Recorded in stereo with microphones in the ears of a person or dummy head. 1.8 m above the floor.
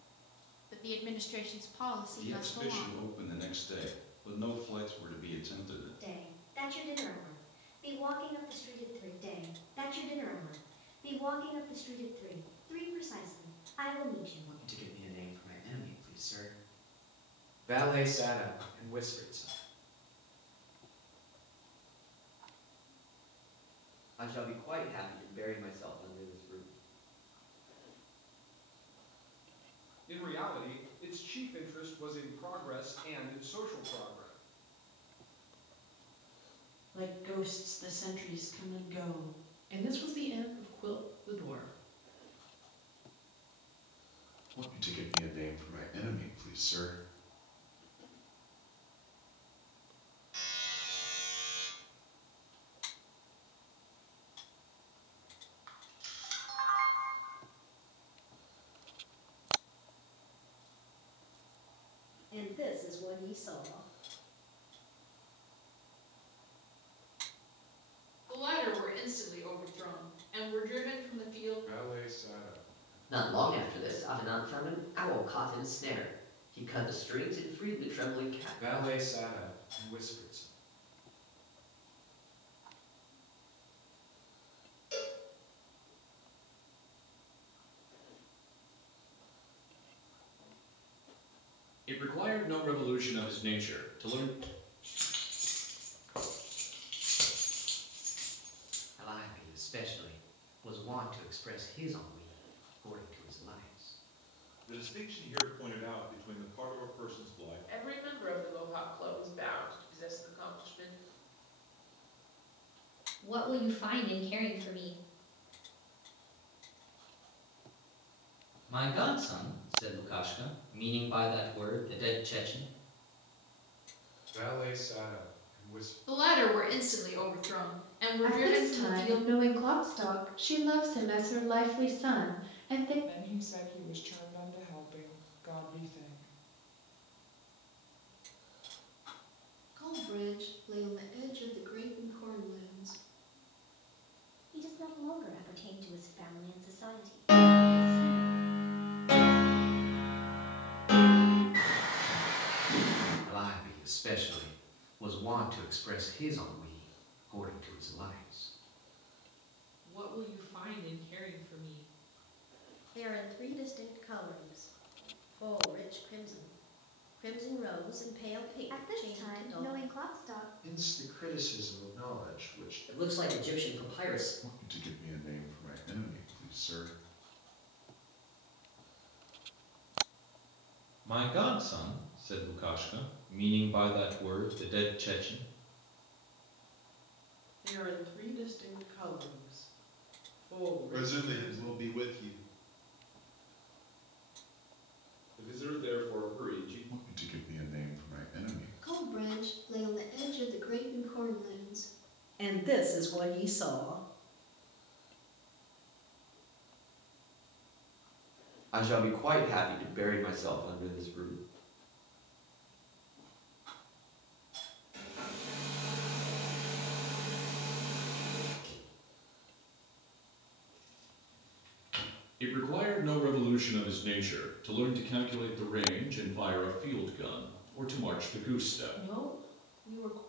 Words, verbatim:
But the administration's policy The must go exhibition on. opened the next day, but no flights were to be attempted. Day. That's your dinner hour. Be walking up the street at three. Day. That's your dinner hour. Be walking up the street at three. Three precisely. I will meet you. I want you to give me a name for my enemy, please, sir. Valet sat up and whispered something. I shall be quite happy to bury myself under this roof. In reality, its chief interest was in progress and in social progress. Like ghosts, the centuries come and go. And this was the end of Quilt the Dwarf. I want you to give me a name for my enemy, please, sir. And this is what he saw. The latter were instantly overthrown, and were driven from the field. Valet sat up. Not long after this, Avenant found an owl caught in a snare. He cut the strings and freed the trembling cat. Valet sat up and whispered something. It required no revolution of his nature to learn. Calliope, especially, was wont to express his ennui according to his lights. The distinction here pointed out between the part of a person's life. Every member of the Mohawk Club was bound to possess the accomplishment. What will you find in caring for me? My godson, said Lukashka, meaning by that word the dead Chechen. Valet sat up and whispered. The latter were instantly overthrown, and were At driven this to time, the field. Knowing Klopstock, she loves him as her lively son, and th then he said he was turned unto helping, God be thanked. Coleridge lay on the edge of the grape and cornlands. He does not longer appertain to his family and society. Calliope, especially, was wont to express his ennui according to his lights. What will you find in caring for me? They are in three distinct colorings. Full, rich crimson, crimson rose, and pale pink. At this time, knowing Klopstock. Hence the criticism of knowledge, which... It looks like Egyptian papyrus. I want you to give me a name for my enemy, please, sir. My godson, said Lukashka, meaning by that word the dead Chechen. They are in three distinct colorings. Full, Razumid will be with you. The visitor therefore hurried. I want you to give me a name for my enemy. Coleridge lay on the edge of the grape and cornlands. And this is what he saw. I shall be quite happy to bury myself under this roof. It required no revolution of his nature to learn to calculate the range and fire a field gun, or to march the goose step. No, we were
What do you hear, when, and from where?
0.7 s a woman speaking: 60° left (ahead or behind), 0.5 m
2.2 s a man speaking: 75° left (ahead or behind), 0.6 m
6.0 s a woman speaking: 10° left (ahead or behind), 1.9 m
9.2 s a woman speaking: 10° left (ahead or behind), 0.6 m
14.4 s a man speaking: 50° left (ahead or behind), 1.3 m
17.7 s a man speaking: 15° right (ahead or behind), 0.9 m
24.2 s a man speaking: 45° left (ahead or behind), 0.9 m
30.1 s a man speaking: 15° left (ahead or behind), 1.1 m
36.9 s a woman speaking: 15° left (ahead or behind), 1.3 m
39.7 s a woman speaking: 35° right (ahead or behind), 0.9 m
44.5 s a man speaking: 65° left (ahead or behind), 1.5 m
50.3 s a buzzer: 25° right (ahead or behind), 1.2 m
55.7 s a camera shutter: 55° right (ahead or behind), 0.6 m
62.3 s a woman speaking: 25° left (ahead or behind), 0.5 m
68.3 s a woman speaking: 10° left (ahead or behind), 1.8 m
71.7 s a man speaking: 5° left (ahead or behind), 1.0 m
73.1 s a man speaking: 75° left (ahead or behind), 1.4 m
78.6 s a man speaking: 30° right (ahead or behind), 0.8 m
84.9 s a cowbell: 40° left (ahead or behind), 0.8 m
91.9 s a man speaking: 40° left (ahead or behind), 1.6 m
94.4 s keys jangling: 10° left (ahead or behind), 0.7 m
99.0 s a man speaking: 5° right (ahead or behind), 0.6 m
104.7 s a man speaking: 40° left (ahead or behind), 0.8 m
107.7 s a woman speaking: 70° left (ahead or behind), 1.2 m
113.2 s a woman speaking: 45° left (ahead or behind), 1.0 m
118.7 s a man speaking: 75° left (ahead or behind), 1.4 m
124.3 s a man speaking: 50° left (ahead or behind), 1.9 m
126.1 s a woman speaking: 65° left (ahead or behind), 0.8 m
128.2 s a woman speaking: 25° right (ahead or behind), 0.9 m
133.1 s a woman speaking: 40° left (ahead or behind), 0.6 m
139.8 s a woman speaking: 45° right (ahead or behind), 0.7 m
144.5 s a woman speaking: 40° left (ahead or behind), 1.6 m
147.3 s a piano: 80° left, 0.6 m
151.5 s a bird: 10° left (ahead or behind), 1.1 m
153.2 s a man speaking: 15° left (ahead or behind), 1.3 m
159.8 s a woman speaking: 20° right (ahead or behind), 0.8 m
162.9 s a woman speaking: 60° left (ahead or behind), 0.7 m
168.7 s a woman speaking: 15° right (ahead or behind), 0.5 m
170.6 s a man speaking: 5° left (ahead or behind), 1.9 m
172.9 s a man speaking: 30° left (ahead or behind), 0.9 m
174.4 s a man speaking: 20° left (ahead or behind), 0.5 m
181.1 s a man speaking: 55° right (ahead or behind), 0.5 m
187.6 s a woman speaking: 30° right (ahead or behind), 0.8 m
190.9 s a man speaking: 20° right (ahead or behind), 0.8 m
195.4 s a man speaking: 20° right (ahead or behind), 1.1 m
196.9 s a man speaking: 65° right (ahead or behind), 0.7 m
198.8 s a woman speaking: 70° left (ahead or behind), 0.9 m
202.4 s a woman speaking: centre (ahead or behind), 0.7 m
208.7 s a man speaking: 20° right (ahead or behind), 0.8 m
214.9 s a hair dryer: 30° right (ahead or behind), 1.2 m
218.6 s a drawer: 10° right (ahead or behind), 1.0 m
222.4 s a man speaking: 35° right (ahead or behind), 1.2 m
228.9 s a woman speaking: 35° left (ahead or behind), 0.8 m